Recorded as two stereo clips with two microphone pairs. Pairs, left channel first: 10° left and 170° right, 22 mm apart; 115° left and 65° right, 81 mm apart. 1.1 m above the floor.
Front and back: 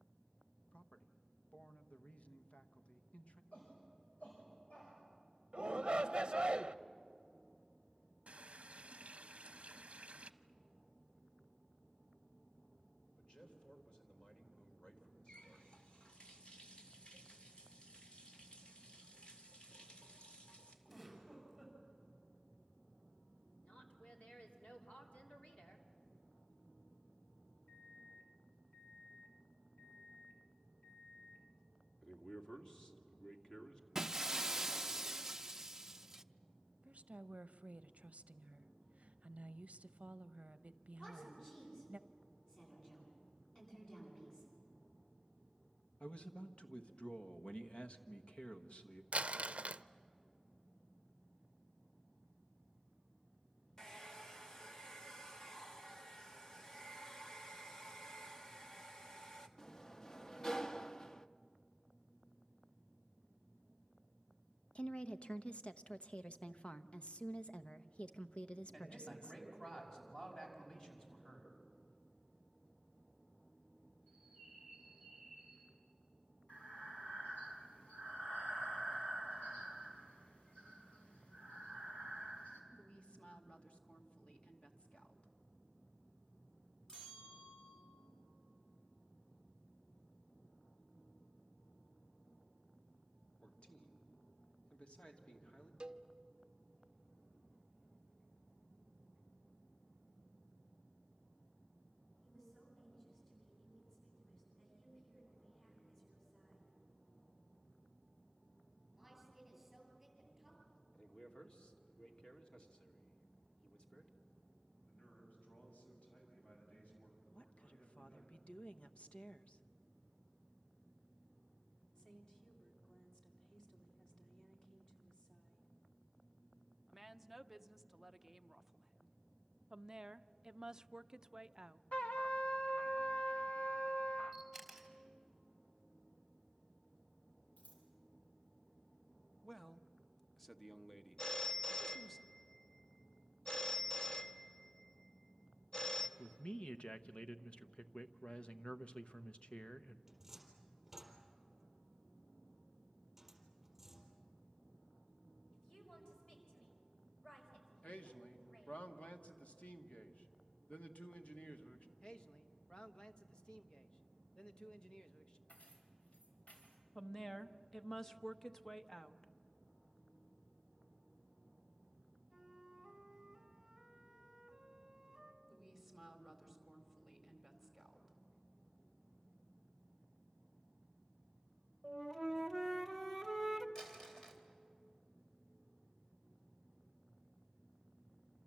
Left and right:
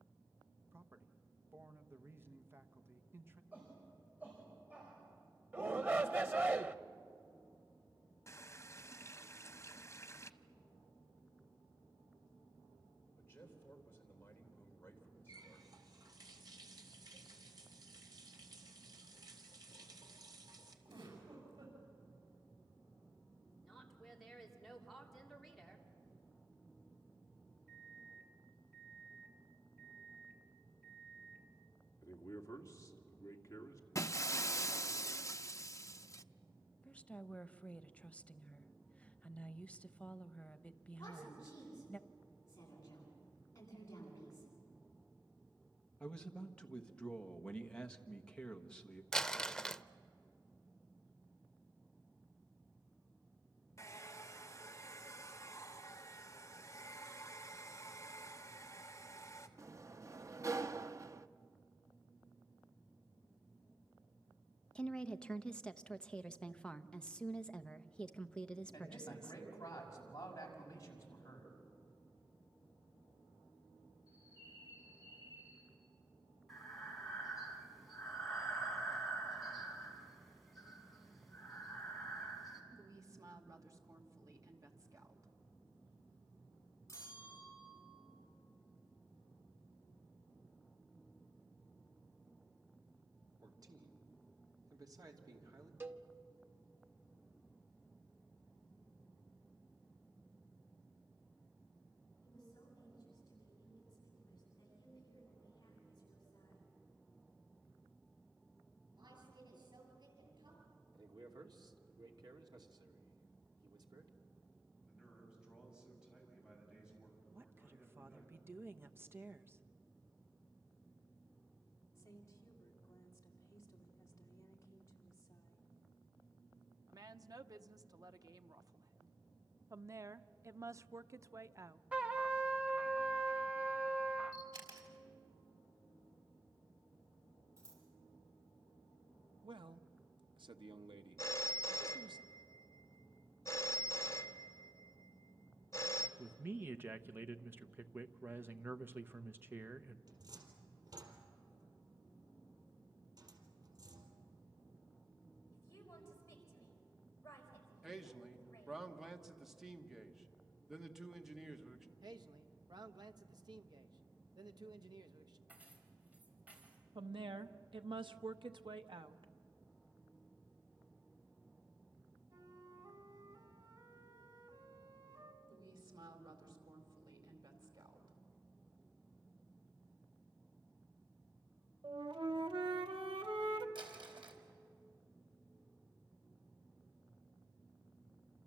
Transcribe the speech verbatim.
Property, born of the reasoning faculty, intrin... But Jeff Thorpe was in the mining boom right from the start. Not where there is no heart in the reader. I think we're first. The great carriage. First I were afraid of trusting her, and I used to follow her a bit behind. Ne- said Ojo, and threw down a piece. I was about to withdraw when he asked me carelessly. Kinraid had turned his steps towards Haytersbank Farm as soon as ever he had completed his purchases. At midnight, great cries and loud acclamations were heard. Louise smiled rather scornfully, and Beth scowled. Fourteen. And besides being highly... My skin is so thick and tough. I think we are first. Great care is necessary. He whispered. The nerves drawn so tightly by the day's work. What could her father be doing upstairs? Saint Hubert glanced up hastily as Diana came to his side. A man's no business to let a game ruffle him. From there, it must work its way out. Well, said the young lady, choosing. With me, ejaculated Mister Pickwick, rising nervously from his chair and... Occasionally, Brown glanced at the steam gauge. Then the two engineers would... Occasionally, Brown glanced at the steam gauge. Then the two engineers would... From there, it must work its way out. Louise smiled rather scornfully, and Beth scowled.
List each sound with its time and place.
0.7 s a man speaking: 5° right, 1.1 m
3.5 s a shout: 5° left, 5.5 m
5.5 s a shout: 125° right, 0.8 m
8.3 s a running tap: 170° left, 0.7 m
13.2 s a man speaking: 50° left, 3.5 m
15.3 s a running tap: 30° right, 2.5 m
20.9 s a giggle: 75° right, 7.5 m
23.6 s a woman speaking: 30° left, 3.5 m
27.7 s a microwave: 30° left, 4 m
32.0 s a man speaking: 65° left, 2 m
34.0 s breaking glass: 130° left, 0.5 m
36.8 s a woman speaking: 170° right, 0.6 m
41.0 s a woman speaking: 65° left, 9.5 m
46.0 s a man speaking: 40° left, 1.4 m
49.1 s crumpling: 160° right, 0.5 m
53.8 s a hair dryer: 65° left, 1.4 m
59.6 s a sliding door: 45° right, 0.6 m
64.8 s a woman speaking: 35° left, 0.9 m
68.7 s a man speaking: 65° left, 5.5 m
74.1 s a bird: 50° right, 9 m
76.5 s breathing: 25° left, 4 m
82.7 s a woman speaking: 20° right, 2.5 m
86.9 s a bell: 65° left, 2.5 m
93.4 s a man speaking: 25° right, 3 m
95.8 s a cowbell: 125° right, 0.9 m
102.2 s a woman speaking: 75° left, 9.5 m
108.9 s a woman speaking: 85° right, 9.5 m
110.9 s a man speaking: 30° right, 2.5 m
114.9 s a man speaking: 15° left, 7 m
117.3 s a woman speaking: 5° right, 1.0 m
122.0 s a woman speaking: 65° left, 3.5 m
126.9 s a woman speaking: 80° right, 0.8 m
129.7 s a woman speaking: 110° right, 0.5 m
131.9 s a trumpet: 10° left, 1.3 m
134.3 s a camera shutter: 80° right, 3.5 m
137.6 s scissors: 10° right, 6 m
139.4 s a man speaking: 70° right, 1.0 m
141.2 s a phone ringing: 65° left, 1.1 m
146.2 s a man speaking: 5° right, 0.9 m
150.1 s a cupboard door: 95° right, 4 m
155.5 s a woman speaking: 60° left, 5.5 m
157.8 s a man speaking: 20° left, 1.7 m
162.0 s a man speaking: 35° right, 1.2 m
165.5 s keys jangling: 10° left, 4 m
166.9 s a woman speaking: 60° right, 1.0 m
172.3 s a flute: 95° right, 2.5 m
175.4 s a woman speaking: 80° right, 4 m
181.8 s a flute: 70° right, 1.2 m
183.8 s crumpling: 55° right, 4 m